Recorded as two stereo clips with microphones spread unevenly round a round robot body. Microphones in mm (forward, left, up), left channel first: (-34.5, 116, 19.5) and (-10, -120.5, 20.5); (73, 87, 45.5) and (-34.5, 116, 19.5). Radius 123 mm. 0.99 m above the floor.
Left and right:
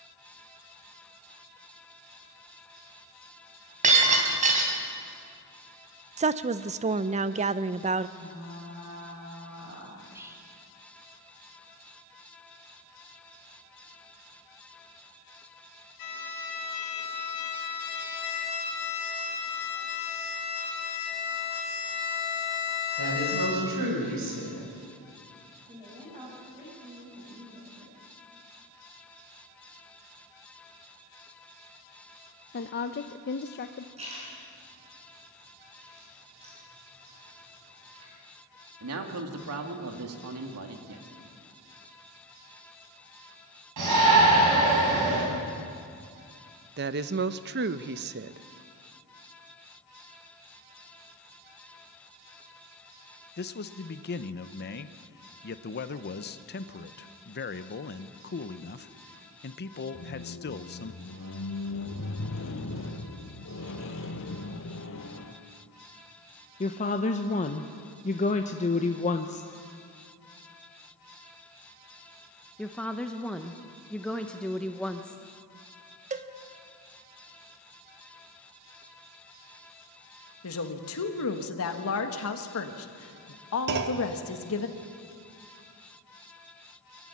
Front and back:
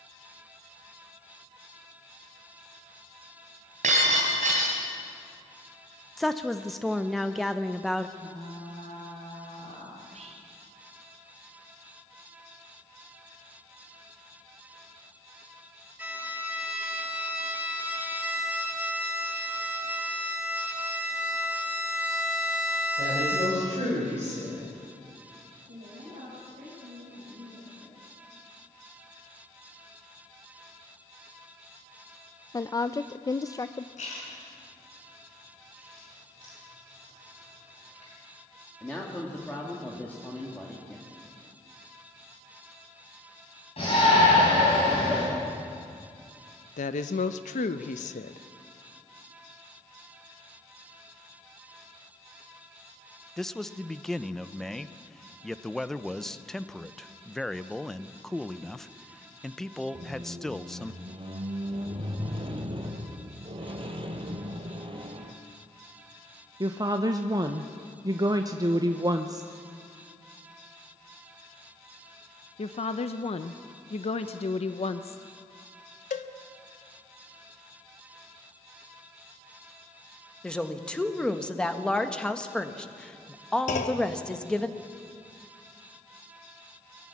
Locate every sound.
3.8 s breaking glass: 145° right, 3.5 m
6.2 s a woman speaking: 125° right, 0.6 m
8.2 s frying: 60° right, 5.5 m
10.0 s whispering: 165° right, 2 m
16.0 s a violin: 85° left, 6.5 m
23.0 s a woman speaking: 70° right, 6 m
25.7 s a woman speaking: 150° right, 6 m
32.5 s a woman speaking: 50° left, 0.6 m
34.0 s a splash: 20° right, 6 m
38.8 s a man speaking: 100° right, 2 m
43.8 s a shout: 80° right, 9 m
46.8 s a woman speaking: 40° right, 0.6 m
53.4 s a man speaking: 85° left, 0.8 m
59.9 s a squeak: 120° left, 1.9 m
66.6 s a woman speaking: 145° left, 0.9 m
72.6 s a woman speaking: 10° left, 0.8 m
76.1 s a cowbell: 20° right, 0.8 m
80.4 s a woman speaking: 75° left, 1.6 m
83.7 s a clunk: 35° right, 1.1 m